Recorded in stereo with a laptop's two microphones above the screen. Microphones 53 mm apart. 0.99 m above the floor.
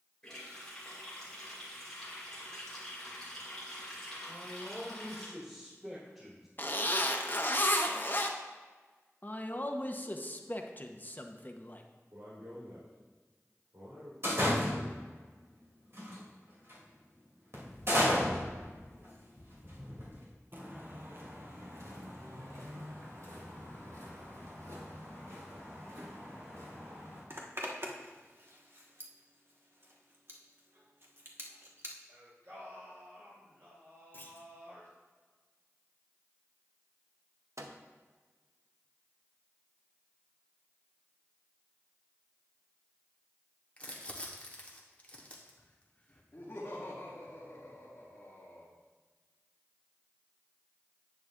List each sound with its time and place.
0.2 s a running tap: 10° left (ahead or behind), 2 m
4.3 s a man speaking: 20° right (ahead or behind), 3 m
6.6 s a zipper: 40° left (ahead or behind), 0.8 m
9.2 s a man speaking: 35° left (ahead or behind), 0.7 m
12.1 s a man speaking: 85° right, 3 m
14.2 s a door slam: 55° right (ahead or behind), 2.5 m
20.5 s footsteps: 45° right (ahead or behind), 1.9 m; by 27.2 s 50° right (ahead or behind), 4 m
27.3 s a zipper: 50° right (ahead or behind), 1.2 m
32.1 s singing: 55° right (ahead or behind), 4 m
34.1 s a clunk: 40° left (ahead or behind), 1.2 m
37.6 s a microwave: 65° right (ahead or behind), 0.6 m
43.8 s crumpling: 25° left (ahead or behind), 1.0 m
46.3 s laughter: 55° left (ahead or behind), 1.5 m